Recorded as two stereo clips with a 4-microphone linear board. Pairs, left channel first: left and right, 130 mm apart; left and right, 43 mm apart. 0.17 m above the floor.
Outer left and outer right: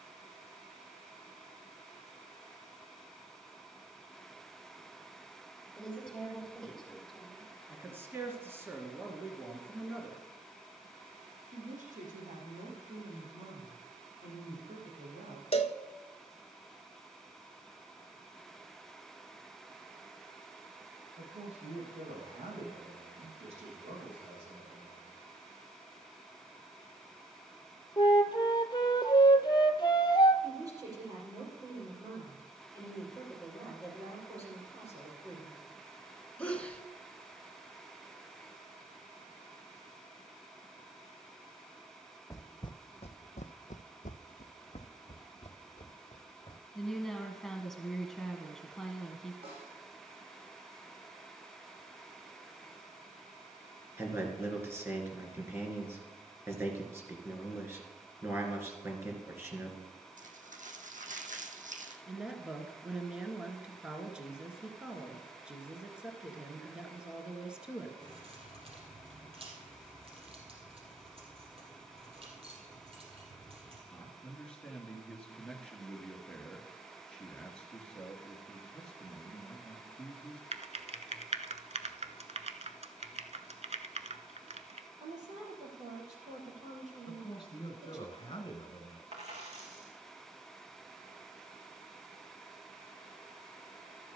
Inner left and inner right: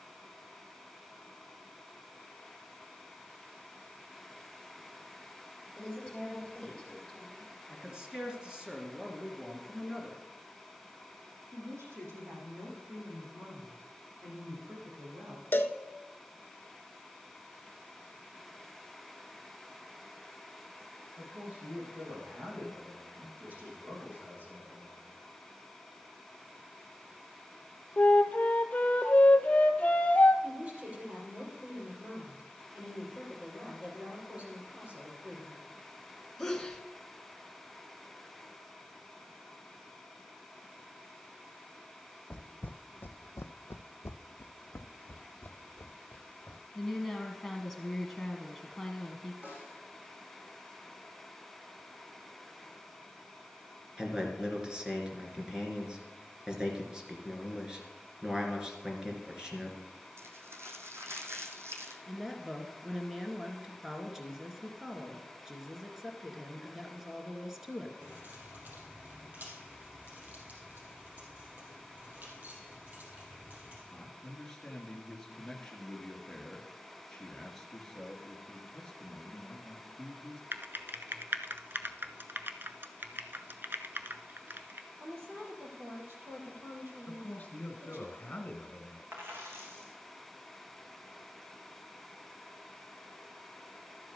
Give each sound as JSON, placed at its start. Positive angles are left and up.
{"t": 5.8, "sound": "a woman speaking", "side_deg": 5, "distance_m": 4.5}
{"t": 7.7, "sound": "a man speaking", "side_deg": -15, "distance_m": 3.0}
{"t": 11.5, "sound": "a woman speaking", "side_deg": -80, "distance_m": 6.0}
{"t": 15.5, "sound": "a cowbell", "side_deg": 50, "distance_m": 0.7}
{"t": 21.2, "sound": "a man speaking", "side_deg": -55, "distance_m": 7.0}
{"t": 28.0, "sound": "a flute", "side_deg": 35, "distance_m": 0.7}
{"t": 30.4, "sound": "a woman speaking", "side_deg": -30, "distance_m": 5.5}
{"t": 36.4, "sound": "a sneeze", "side_deg": 10, "distance_m": 2.0}
{"t": 42.3, "sound": "footsteps", "side_deg": 25, "distance_m": 0.7}
{"t": 46.8, "sound": "a woman speaking", "side_deg": 0, "distance_m": 1.1}
{"t": 49.4, "sound": "a snare drum", "side_deg": -50, "distance_m": 7.0}
{"t": 54.0, "sound": "a man speaking", "side_deg": -20, "distance_m": 3.0}
{"t": 60.2, "sound": "crumpling", "side_deg": -80, "distance_m": 1.5}
{"t": 62.1, "sound": "a woman speaking", "side_deg": -5, "distance_m": 2.0}
{"t": 68.0, "sound": "keys jangling", "side_deg": -45, "distance_m": 3.5}
{"t": 73.9, "sound": "a man speaking", "side_deg": 5, "distance_m": 2.5}
{"t": 80.5, "sound": "typing on a keyboard", "side_deg": -60, "distance_m": 0.8}
{"t": 85.0, "sound": "a woman speaking", "side_deg": -70, "distance_m": 4.0}
{"t": 87.1, "sound": "a man speaking", "side_deg": 35, "distance_m": 1.8}
{"t": 89.1, "sound": "a dropped coin", "side_deg": -60, "distance_m": 3.0}